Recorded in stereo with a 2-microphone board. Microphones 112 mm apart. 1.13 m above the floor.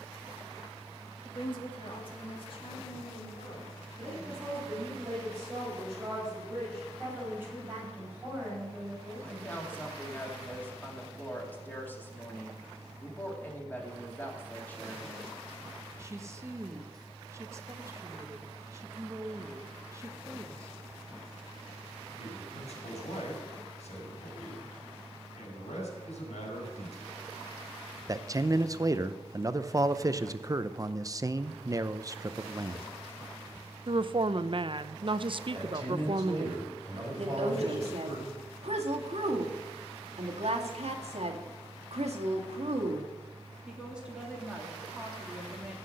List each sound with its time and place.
1.2 s a woman speaking: 45° left (ahead or behind), 2.0 m; by 5.0 s 60° left (ahead or behind), 5 m
4.0 s a woman speaking: 25° right (ahead or behind), 6.5 m
6.9 s a woman speaking: 20° right (ahead or behind), 6.5 m
9.2 s a woman speaking: 15° left (ahead or behind), 3 m
16.0 s a woman speaking: 25° right (ahead or behind), 1.0 m
22.2 s a man speaking: 85° left, 4.5 m
28.1 s a man speaking: 30° right (ahead or behind), 0.6 m
33.9 s a woman speaking: 50° right (ahead or behind), 0.5 m
35.5 s a man speaking: 40° right (ahead or behind), 5.5 m
37.2 s a woman speaking: 75° right (ahead or behind), 2.0 m
43.7 s a woman speaking: 10° right (ahead or behind), 3 m